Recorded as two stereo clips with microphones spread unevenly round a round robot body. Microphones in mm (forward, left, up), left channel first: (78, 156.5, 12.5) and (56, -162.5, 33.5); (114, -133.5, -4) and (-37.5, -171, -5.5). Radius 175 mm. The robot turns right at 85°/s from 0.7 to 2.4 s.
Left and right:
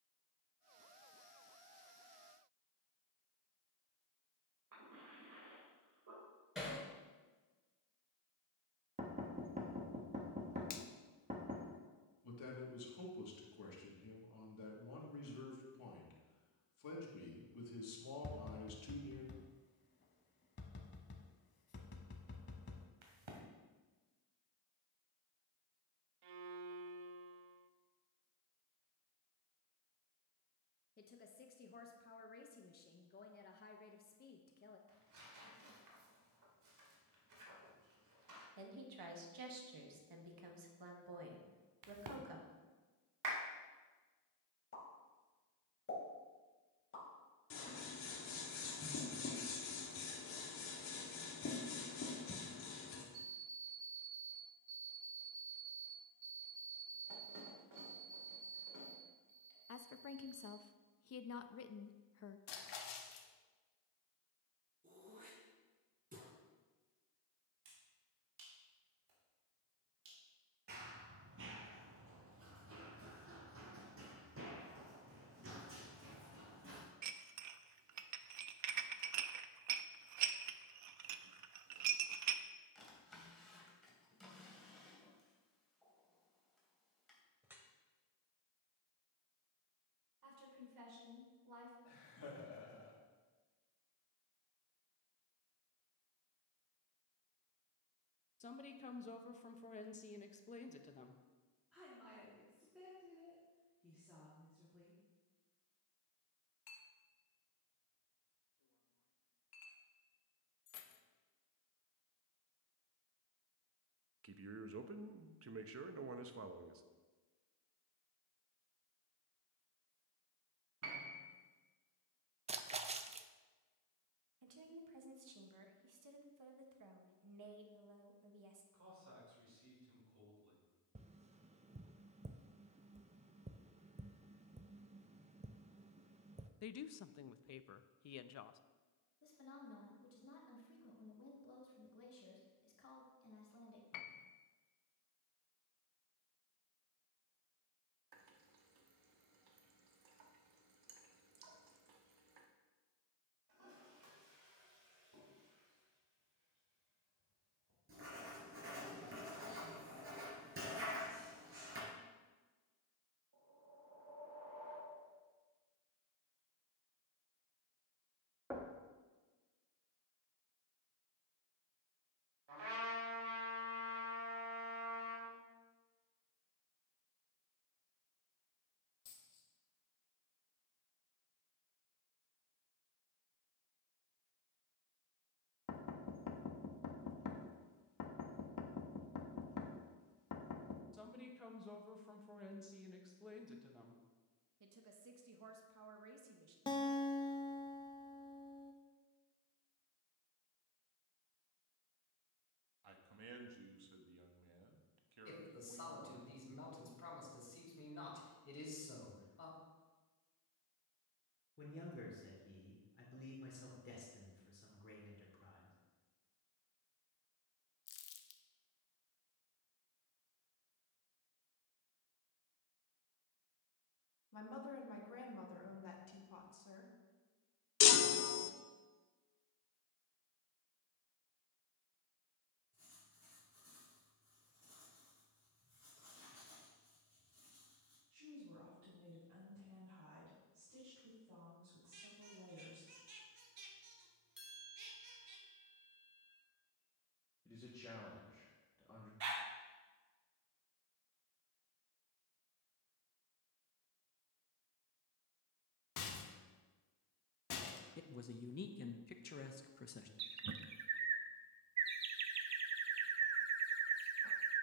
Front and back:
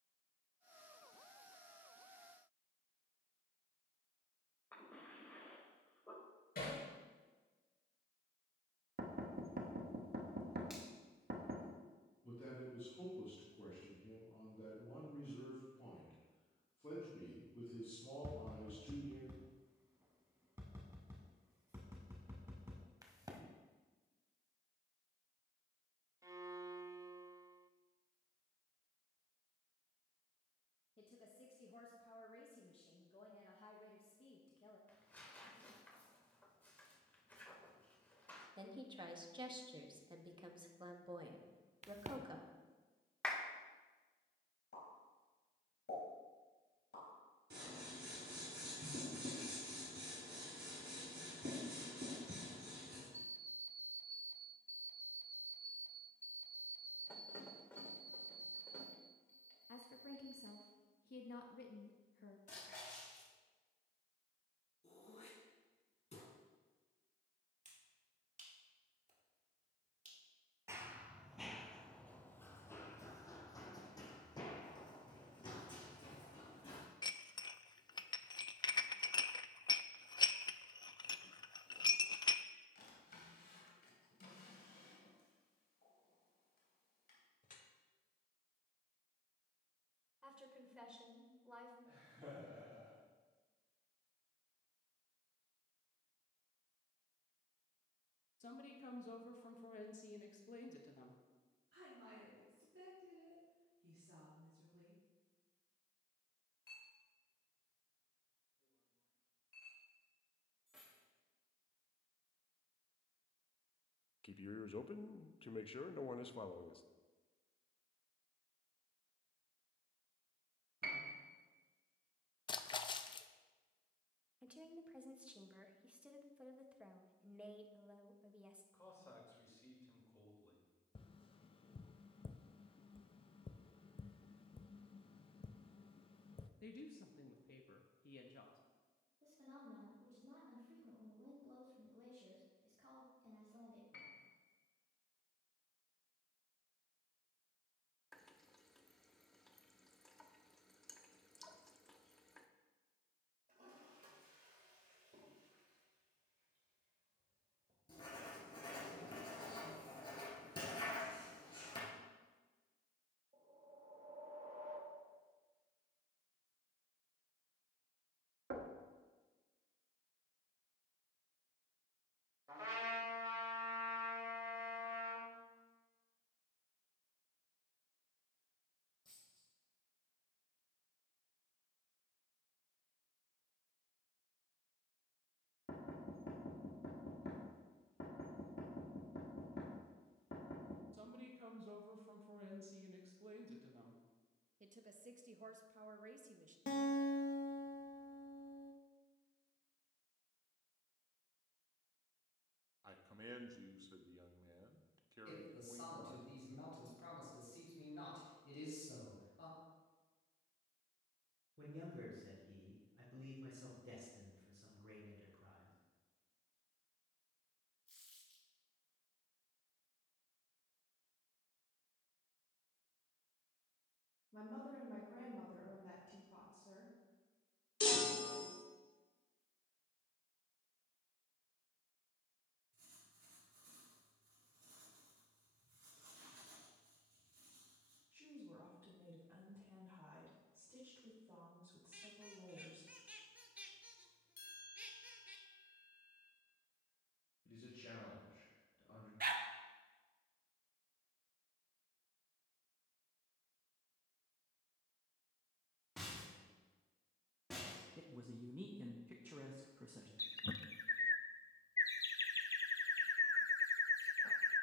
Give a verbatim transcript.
But then it was hopeless to question him on that one reserved point. Fledgeby, with his small eyes too near the It took a sixty horsepower racing machine going at a high rate of speed to kill it. Then he tries gestures and becomes flamboyant. Rococo. As for Frank himself, he had not written her. After confession, life... Somebody comes over from Forensi and explains it to them. I might have expected it, he sobbed miserably. Keep your ears open to make sure no one is following us. Entering the presence chamber, he stood at the foot of the throne and made a low obeisance. Cossacks received him coldly. They do something with paper, he and Joss. This phenomenon, which is not unfrequent when the wind blows from the glaciers, is called an Icelandic. Somebody comes over from Forensi and explains it to them. It took a sixty horsepower racing machine. I command you, said the young man, to carry... If the solitude these mountains promise deceives me not, it is so. Uh... When younger, said he, I believed myself destined for some great enterprise. My mother and my grandmother owned that teapot, sir. Shoes were often made of untanned hide, stitched with thongs with several layers. It is a challenge to understand. It was a unique and picturesque procession.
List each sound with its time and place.
4.7 s a cough: 60° right, 3.5 m
6.5 s hammering: 5° right, 5 m
9.0 s knocking: 165° right, 1.0 m
10.7 s a finger snap: 110° left, 0.6 m
12.2 s a man speaking: 85° left, 2 m
18.2 s tapping: 130° left, 0.9 m
23.0 s a crack: 100° right, 2.0 m
26.2 s a violin: 90° right, 0.5 m
31.0 s a woman speaking: 50° left, 0.9 m
34.9 s tearing paper: 65° right, 2 m
38.6 s a woman speaking: 105° right, 1.5 m
41.8 s a crack: 120° right, 0.9 m
43.2 s a clap: 70° right, 2.5 m
44.7 s a pop: 35° left, 3.5 m
47.5 s scissors: 140° left, 1.6 m
53.1 s an alarm clock: 65° right, 2 m
59.7 s a woman speaking: 45° left, 0.7 m
62.5 s a splash: 75° left, 1.5 m
64.8 s throat clearing: 30° right, 3 m
67.7 s a finger snap: 125° right, 2.5 m
70.7 s running footsteps: 110° right, 1.0 m; by 76.8 s 45° right, 3.5 m
77.0 s dishes clattering: 55° right, 0.5 m
82.8 s a drawer: 5° right, 3 m
87.4 s dripping: 15° right, 1.0 m
90.2 s a woman speaking: 80° right, 3 m
91.8 s laughter: 120° left, 2 m
98.4 s a woman speaking: 30° left, 0.9 m
101.7 s a woman speaking: 175° left, 1.8 m
106.7 s a clink: 75° left, 1.6 m
110.7 s keys jangling: 110° left, 0.8 m
114.2 s a man speaking: 45° right, 0.8 m
120.8 s a piano: 145° right, 1.3 m
122.5 s a splash: 30° right, 0.5 m
124.4 s a woman speaking: 85° right, 1.3 m
128.7 s a man speaking: 60° right, 4 m
130.9 s tapping: 25° right, 0.5 m
136.6 s a woman speaking: 50° left, 0.5 m
139.2 s a woman speaking: 135° left, 2.0 m
143.9 s a piano: 55° left, 0.6 m
148.1 s a running tap: 75° right, 1.2 m
153.5 s a toilet flushing: 135° right, 3.5 m
157.9 s writing: 45° right, 4 m
163.3 s a whoosh: 130° right, 1.4 m
168.5 s knocking: straight behind, 0.8 m
172.5 s a trumpet: 100° right, 4 m
179.1 s a dropped coin: 90° left, 3 m
185.7 s knocking: 60° left, 1.1 m
190.9 s a woman speaking: 175° left, 1.1 m
194.6 s a woman speaking: 135° right, 0.9 m
196.7 s a guitar: 15° left, 0.9 m
202.8 s a man speaking: 100° right, 1.2 m
205.2 s a man speaking: 35° left, 4 m
211.6 s a man speaking: 150° left, 2 m
217.9 s crumpling: 85° left, 0.9 m
224.3 s a woman speaking: 80° left, 1.9 m
227.8 s a chime: 65° left, 0.5 m
232.7 s writing: 175° right, 4 m
238.1 s a woman speaking: 95° right, 4.5 m
241.9 s a squeak: 85° right, 1.6 m
244.4 s a bell: 5° right, 3 m
247.4 s a man speaking: 10° left, 1.8 m
249.2 s a dog barking: 135° right, 0.9 m
256.0 s a rattle: 105° left, 1.2 m
258.0 s a man speaking: 120° left, 0.7 m
260.2 s a bird: 55° right, 0.6 m